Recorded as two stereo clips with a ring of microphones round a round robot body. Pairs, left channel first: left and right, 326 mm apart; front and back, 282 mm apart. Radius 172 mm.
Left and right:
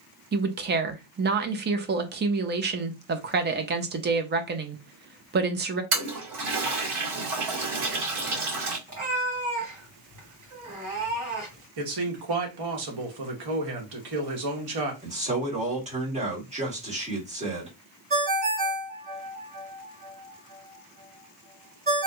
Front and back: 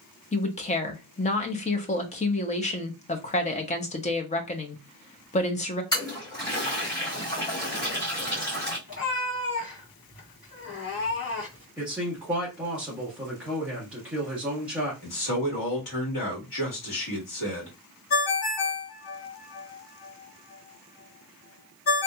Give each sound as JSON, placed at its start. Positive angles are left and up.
{"t": 0.3, "sound": "a woman speaking", "azimuth_deg": -50, "distance_m": 0.6}
{"t": 5.9, "sound": "a toilet flushing", "azimuth_deg": -80, "distance_m": 2.0}
{"t": 8.9, "sound": "a cat meowing", "azimuth_deg": -55, "distance_m": 2.0}
{"t": 11.8, "sound": "a man speaking", "azimuth_deg": -95, "distance_m": 1.3}
{"t": 15.0, "sound": "a man speaking", "azimuth_deg": -20, "distance_m": 1.8}
{"t": 18.1, "sound": "a ringtone", "azimuth_deg": -25, "distance_m": 2.5}